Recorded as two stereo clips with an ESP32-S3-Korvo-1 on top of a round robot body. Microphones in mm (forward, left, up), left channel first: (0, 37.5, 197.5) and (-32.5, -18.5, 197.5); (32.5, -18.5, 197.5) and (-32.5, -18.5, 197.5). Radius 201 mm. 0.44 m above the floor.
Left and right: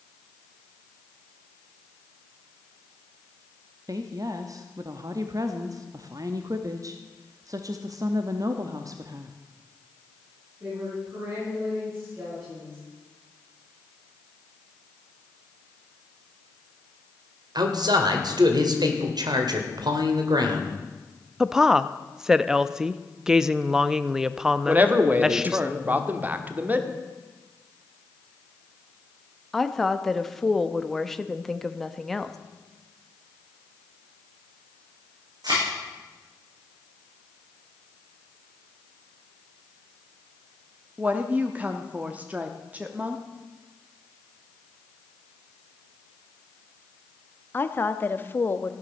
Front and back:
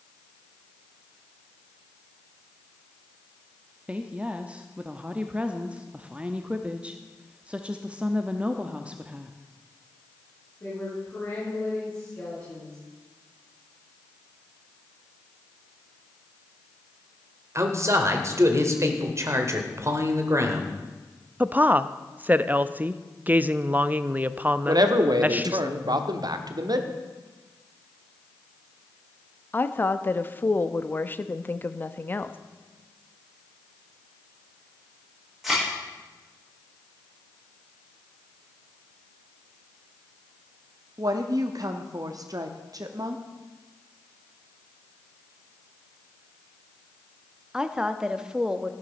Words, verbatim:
Faith, yes, with a haughty presence, a fine equipage, such as the son of a noble house would have. They were perambulating skeletons. Outside stood his faithful charger, pawing the ground. "Papa," said Elsie, gazing longingly upon them. Whatever way they turned brought them back to the midden. I thought that a fool would worship and think of nothing else. What have you come for, Striped Chipmunk? I thought that a fool would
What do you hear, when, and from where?
3.9 s a woman speaking: 110° right, 1.0 m
10.6 s a woman speaking: 65° right, 7 m
17.6 s a man speaking: 130° right, 2 m
21.4 s a woman speaking: 170° left, 0.7 m
24.7 s a man speaking: 175° left, 1.5 m
29.5 s a woman speaking: 25° right, 0.9 m
35.4 s a thud: 90° right, 6 m
41.0 s a woman speaking: 175° left, 1.0 m
47.5 s a woman speaking: 105° left, 1.1 m